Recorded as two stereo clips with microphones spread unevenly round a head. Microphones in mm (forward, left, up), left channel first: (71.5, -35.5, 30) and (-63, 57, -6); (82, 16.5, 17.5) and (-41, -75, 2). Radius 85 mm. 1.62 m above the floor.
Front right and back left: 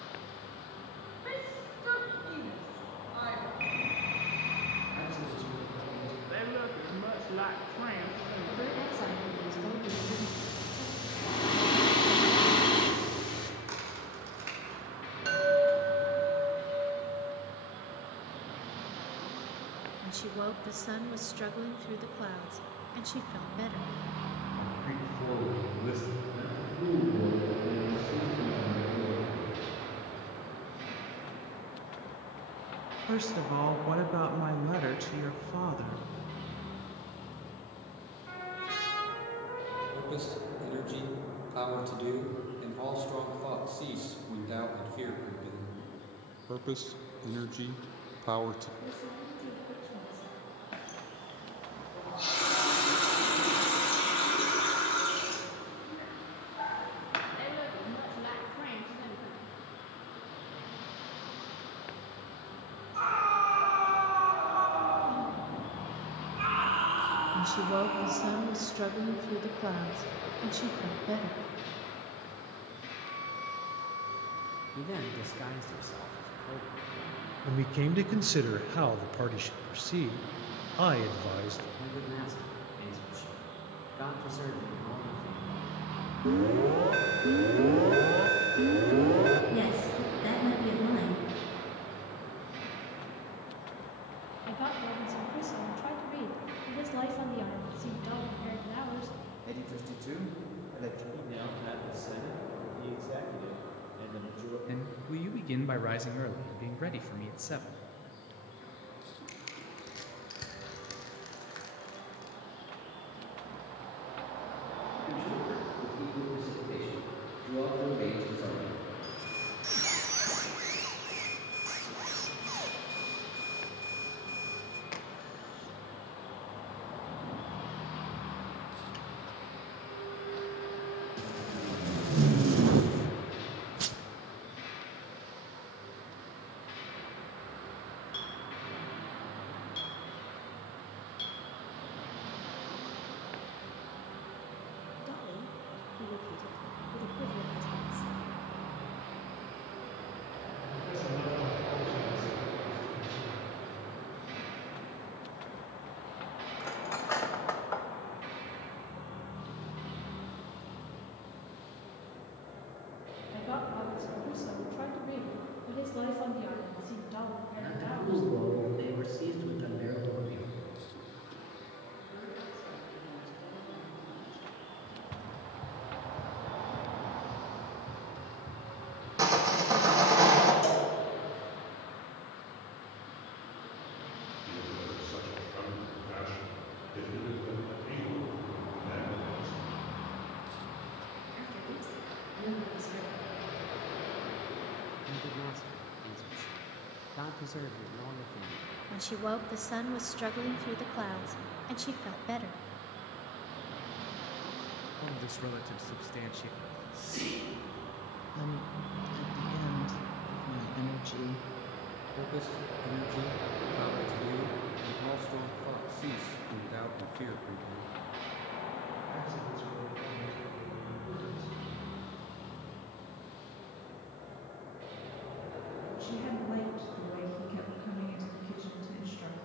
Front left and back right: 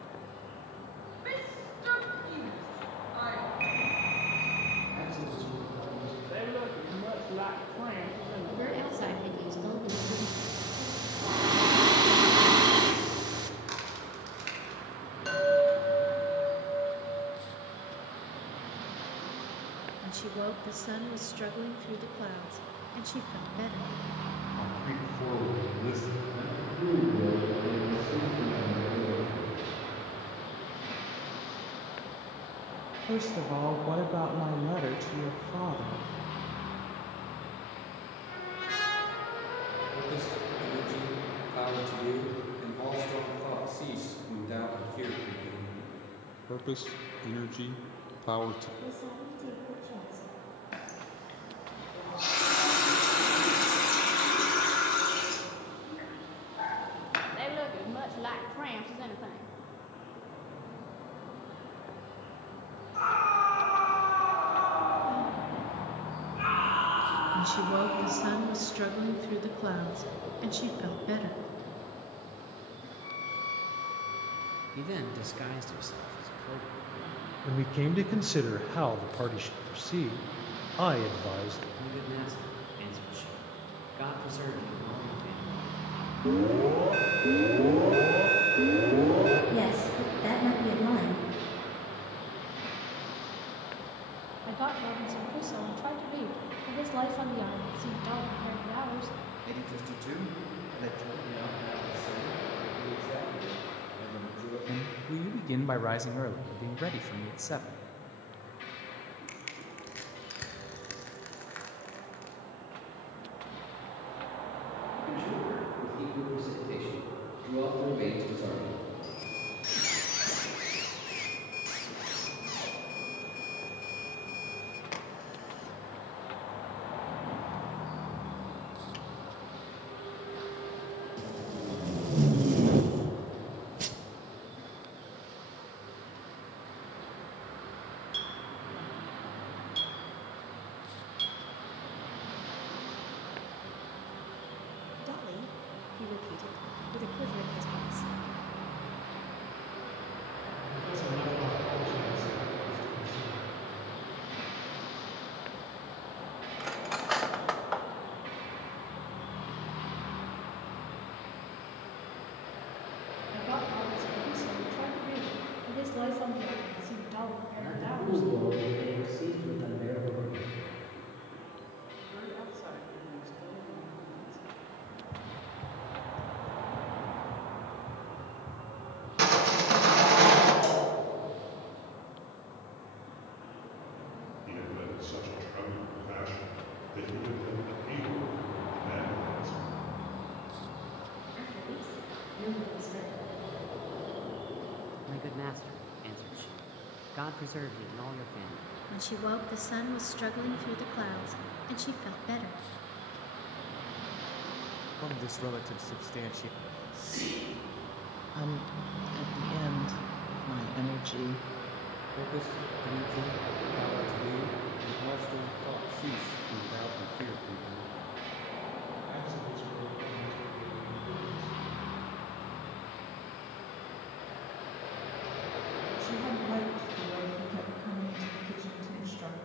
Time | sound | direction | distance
1.2 | a shout | 110° right | 0.9 m
3.6 | a phone ringing | 125° right | 3 m
4.9 | a man speaking | straight behind | 5.5 m
6.3 | a woman speaking | 150° left | 0.8 m
8.5 | a woman speaking | 100° right | 2 m
9.9 | breathing | 80° right | 1.1 m
13.6 | a crack | 135° right | 2.5 m
15.2 | a chime | 125° left | 3.5 m
20.0 | a woman speaking | straight behind | 0.6 m
24.6 | a man speaking | 10° right | 2.5 m
26.3 | a man speaking | 170° left | 4 m
33.1 | a woman speaking | 145° left | 0.7 m
38.3 | a trumpet | 45° left | 5.5 m
39.9 | a man speaking | 85° left | 2.5 m
46.5 | a man speaking | 75° left | 0.6 m
48.8 | a woman speaking | 70° right | 2.5 m
50.7 | a running tap | 15° left | 2.0 m
57.3 | a woman speaking | 55° right | 1.1 m
62.9 | a scream | 90° left | 4 m
67.3 | a woman speaking | 140° right | 1.3 m
73.0 | a violin | 15° right | 6 m
74.8 | a man speaking | 110° right | 0.9 m
77.4 | a man speaking | 125° left | 0.6 m
81.8 | a man speaking | 105° right | 2 m
86.2 | an alarm | 160° left | 0.9 m
89.5 | a woman speaking | 30° right | 1.9 m
94.5 | a woman speaking | 80° right | 1.5 m
99.4 | a man speaking | 140° right | 2 m
101.1 | a man speaking | 90° left | 1.4 m
104.7 | a man speaking | 30° right | 0.7 m
109.3 | crushing | 25° right | 1.4 m
115.1 | a man speaking | 110° right | 2.5 m
119.0 | a squeak | 65° left | 1.3 m
124.9 | a crack | straight ahead | 0.9 m
129.9 | a flute | 170° left | 5.5 m
131.2 | tape being pulled | 165° left | 0.5 m
138.1 | a clink | 90° right | 2 m
145.0 | a woman speaking | 95° right | 0.6 m
150.6 | a man speaking | 95° right | 6 m
156.6 | cutlery clinking | 45° right | 0.8 m
163.3 | a woman speaking | 95° right | 3 m
167.6 | a man speaking | 145° left | 4 m
172.0 | a woman speaking | 70° right | 3 m
174.9 | running footsteps | 70° right | 1.7 m
179.2 | sawing | 140° right | 1.6 m
180.6 | a cowbell | 20° left | 3 m
184.4 | a man speaking | 125° right | 6 m
191.4 | a woman speaking | 130° left | 3.5 m
195.1 | a man speaking | 65° right | 0.6 m
198.9 | a woman speaking | 55° left | 0.7 m
205.0 | a man speaking | 35° right | 0.6 m
206.6 | whispering | 155° right | 4 m
208.3 | a woman speaking | 60° right | 0.6 m
212.2 | a man speaking | 170° left | 0.8 m
219.1 | a man speaking | 140° right | 6 m
225.9 | a woman speaking | 75° right | 2.5 m